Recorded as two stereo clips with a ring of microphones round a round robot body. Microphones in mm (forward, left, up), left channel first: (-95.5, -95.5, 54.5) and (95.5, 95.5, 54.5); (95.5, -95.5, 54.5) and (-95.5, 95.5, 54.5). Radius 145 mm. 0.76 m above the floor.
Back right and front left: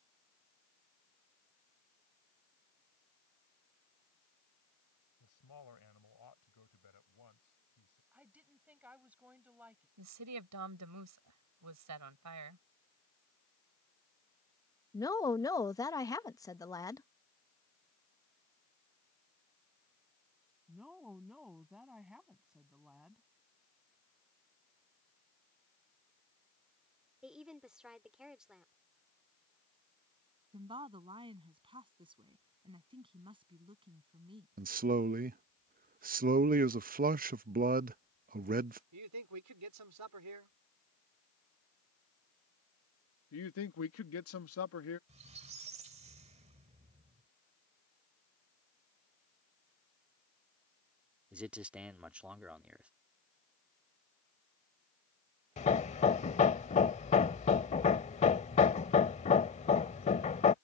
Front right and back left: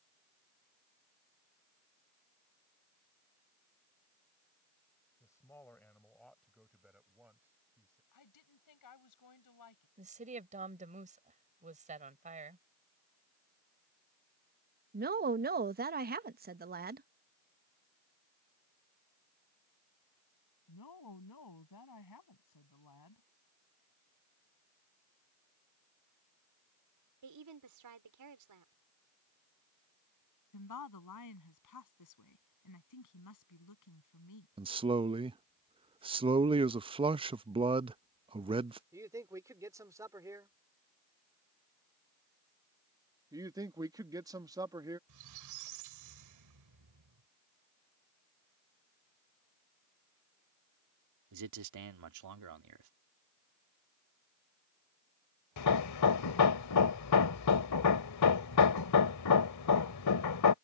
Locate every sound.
5.2 s a man speaking: 125° right; by 8.0 s 145° right
8.1 s a woman speaking: 40° right
10.0 s a woman speaking: 70° left
14.9 s a woman speaking: 155° left
20.7 s a woman speaking: 45° right
27.2 s a woman speaking: 130° left
30.5 s a woman speaking: 30° right
34.6 s a man speaking: 75° left
38.9 s a man speaking: 55° left
43.3 s a man speaking: 150° right
45.1 s a squeak: 110° left
51.3 s a man speaking: 130° left
55.6 s hammering: 70° right